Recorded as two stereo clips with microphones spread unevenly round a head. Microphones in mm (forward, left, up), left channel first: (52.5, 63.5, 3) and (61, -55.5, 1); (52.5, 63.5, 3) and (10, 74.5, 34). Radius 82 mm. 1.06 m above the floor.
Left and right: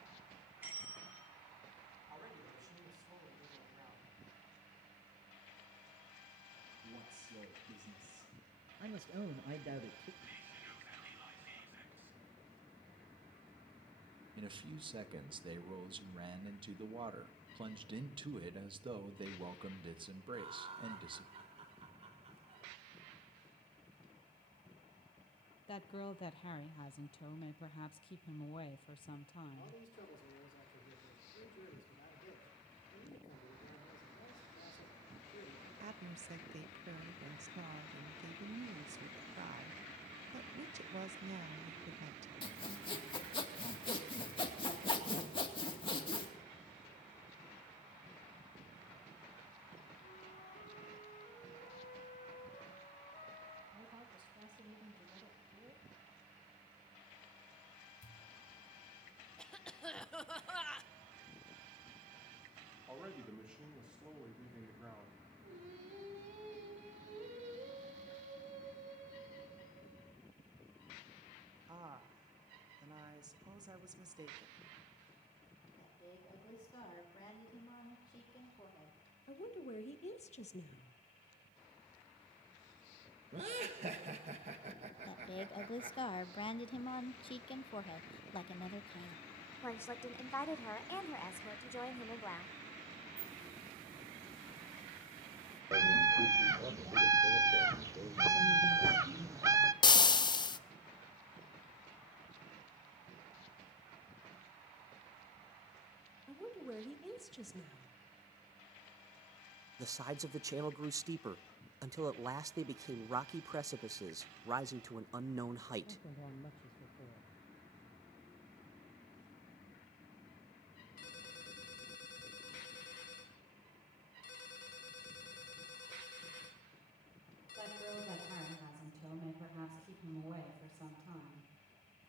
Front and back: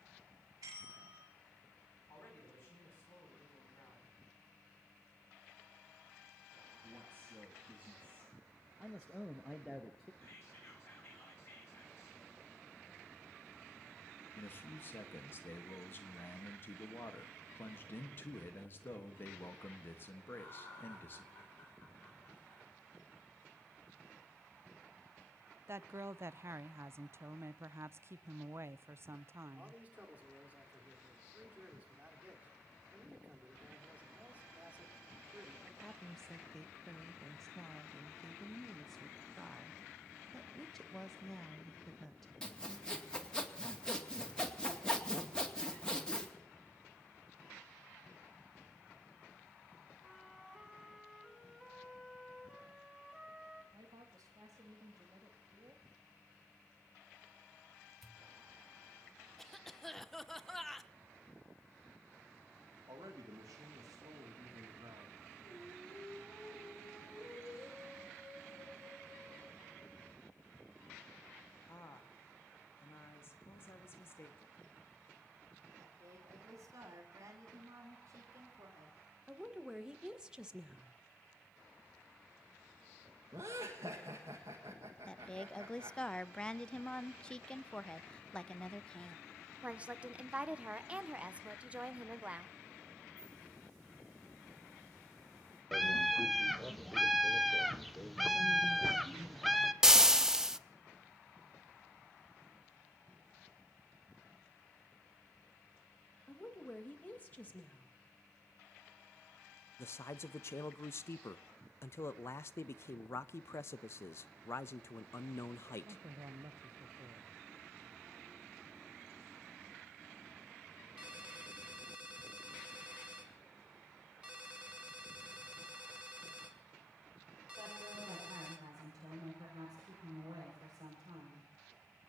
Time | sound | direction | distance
0.6 | a bell | 165° right | 4.5 m
2.1 | a man speaking | 30° right | 7 m
6.8 | a man speaking | 110° right | 2 m
8.8 | a man speaking | 100° right | 0.8 m
10.2 | whispering | 15° right | 3 m
14.4 | a man speaking | 40° right | 1.3 m
20.3 | laughter | 55° right | 4.5 m
25.7 | a woman speaking | 105° left | 0.6 m
29.5 | a man speaking | 100° left | 4 m
35.8 | a woman speaking | 75° right | 0.8 m
42.4 | sawing | 50° left | 2.5 m
50.0 | a flute | 75° left | 8.5 m
53.7 | a woman speaking | 150° right | 2.5 m
58.0 | a pop | 85° left | 2.5 m
59.4 | a cough | 15° left | 0.9 m
62.9 | a man speaking | 170° right | 2.5 m
65.4 | singing | 75° right | 3.5 m
71.7 | a woman speaking | 30° right | 1.5 m
75.8 | a woman speaking | 160° left | 3.5 m
79.3 | a woman speaking | 75° left | 1.5 m
83.3 | laughter | 125° right | 1.4 m
85.1 | a woman speaking | 45° left | 0.7 m
89.6 | a woman speaking | 45° left | 0.7 m
93.2 | a hiss | 105° right | 1.8 m
95.7 | a scream | 35° right | 0.7 m
99.8 | frying | 50° left | 0.6 m
106.3 | a woman speaking | 5° left | 1.8 m
109.8 | a man speaking | 20° right | 0.5 m
115.8 | a man speaking | 150° left | 0.5 m
121.0 | a ringtone | 110° left | 2.5 m
127.6 | a woman speaking | 155° right | 5.5 m